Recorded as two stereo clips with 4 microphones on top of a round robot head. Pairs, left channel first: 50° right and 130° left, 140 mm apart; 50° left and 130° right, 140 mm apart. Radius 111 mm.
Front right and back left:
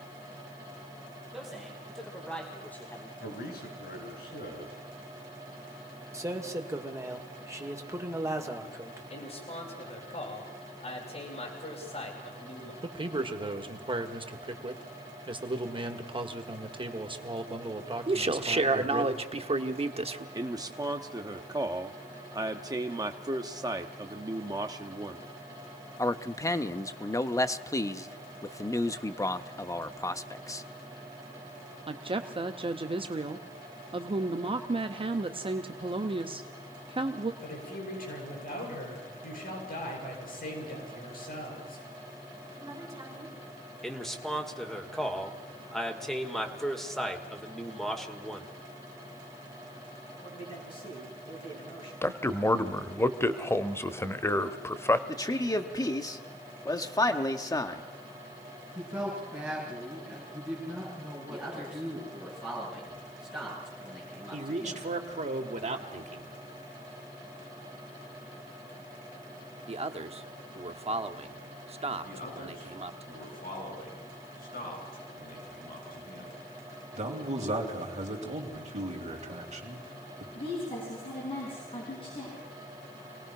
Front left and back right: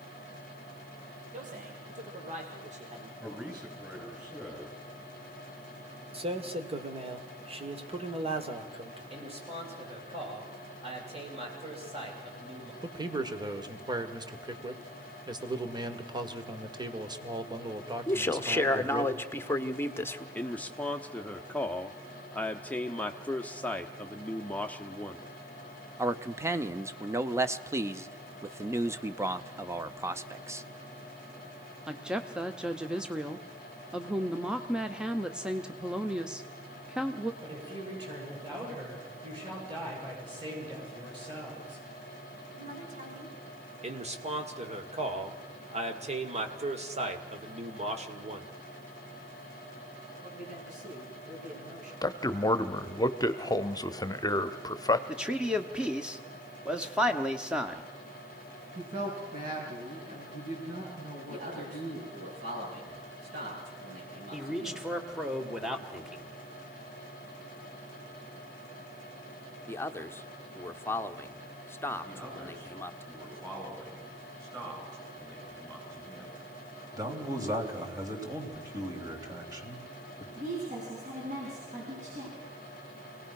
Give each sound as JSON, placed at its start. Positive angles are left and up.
{"t": 1.3, "sound": "a man speaking", "azimuth_deg": -145, "distance_m": 3.0}
{"t": 3.2, "sound": "a man speaking", "azimuth_deg": -55, "distance_m": 7.0}
{"t": 6.1, "sound": "a man speaking", "azimuth_deg": -165, "distance_m": 2.0}
{"t": 9.1, "sound": "a man speaking", "azimuth_deg": -90, "distance_m": 3.0}
{"t": 12.8, "sound": "a man speaking", "azimuth_deg": 175, "distance_m": 1.7}
{"t": 18.1, "sound": "a man speaking", "azimuth_deg": 115, "distance_m": 1.3}
{"t": 20.4, "sound": "a man speaking", "azimuth_deg": 115, "distance_m": 0.9}
{"t": 26.0, "sound": "a man speaking", "azimuth_deg": -85, "distance_m": 0.8}
{"t": 31.9, "sound": "a woman speaking", "azimuth_deg": 150, "distance_m": 1.0}
{"t": 37.4, "sound": "a woman speaking", "azimuth_deg": -70, "distance_m": 7.5}
{"t": 42.5, "sound": "a woman speaking", "azimuth_deg": -165, "distance_m": 6.5}
{"t": 43.8, "sound": "a man speaking", "azimuth_deg": -140, "distance_m": 2.0}
{"t": 50.2, "sound": "a man speaking", "azimuth_deg": -105, "distance_m": 6.5}
{"t": 52.0, "sound": "a man speaking", "azimuth_deg": 10, "distance_m": 1.0}
{"t": 55.1, "sound": "a man speaking", "azimuth_deg": -55, "distance_m": 1.1}
{"t": 58.8, "sound": "a woman speaking", "azimuth_deg": -150, "distance_m": 7.0}
{"t": 61.3, "sound": "a man speaking", "azimuth_deg": -145, "distance_m": 10.0}
{"t": 64.3, "sound": "a man speaking", "azimuth_deg": 145, "distance_m": 2.5}
{"t": 69.7, "sound": "a man speaking", "azimuth_deg": 115, "distance_m": 1.1}
{"t": 72.0, "sound": "a man speaking", "azimuth_deg": -65, "distance_m": 7.5}
{"t": 76.9, "sound": "a man speaking", "azimuth_deg": 165, "distance_m": 3.0}
{"t": 80.3, "sound": "a woman speaking", "azimuth_deg": -100, "distance_m": 5.5}